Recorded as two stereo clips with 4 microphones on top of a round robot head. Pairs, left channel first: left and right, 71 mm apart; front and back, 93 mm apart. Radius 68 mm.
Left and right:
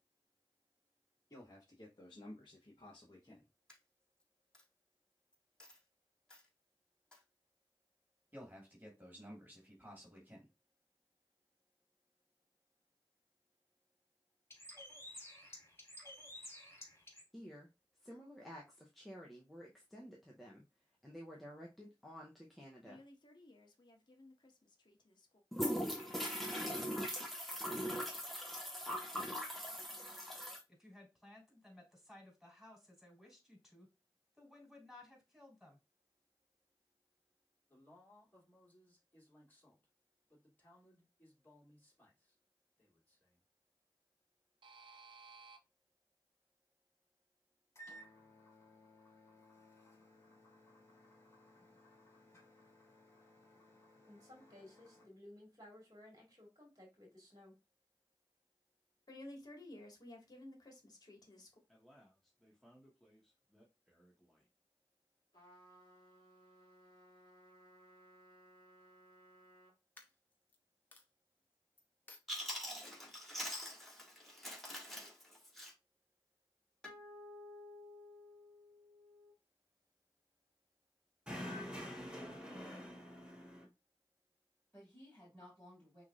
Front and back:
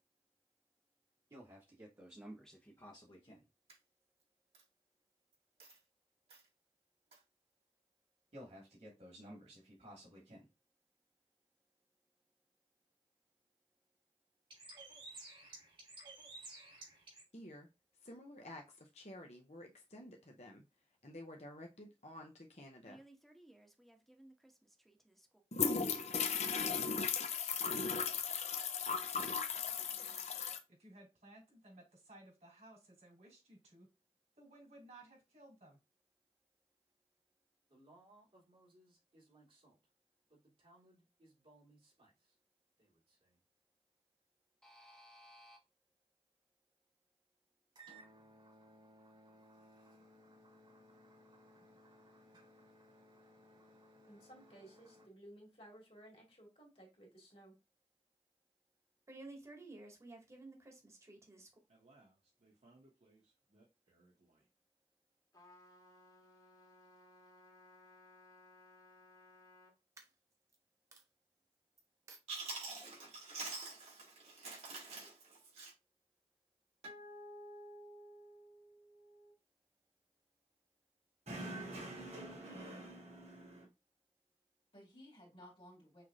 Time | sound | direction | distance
1.3 | a man speaking | 135° left | 2 m
3.7 | a dropped coin | 170° left | 3.5 m
8.3 | a man speaking | 155° right | 1.7 m
14.5 | a bird | 145° left | 3.5 m
17.3 | a woman speaking | straight ahead | 0.7 m
22.9 | a woman speaking | 85° left | 1.1 m
25.5 | a toilet flushing | straight ahead | 0.6 m
30.7 | a woman speaking | 175° right | 3.5 m
37.7 | a man speaking | 155° left | 3 m
44.6 | a buzzer | 85° right | 0.5 m
47.8 | a microwave | 140° left | 3 m
54.1 | a woman speaking | 35° right | 2 m
59.1 | a woman speaking | 120° left | 1.8 m
61.7 | a man speaking | 175° left | 1.3 m
65.3 | a trumpet | 45° left | 1.6 m
70.0 | a dropped coin | 140° left | 0.7 m
72.3 | chewing | straight behind | 2.5 m
76.8 | a guitar | 165° left | 2.0 m
81.3 | knocking | 170° right | 3 m
84.7 | a woman speaking | 15° left | 2.5 m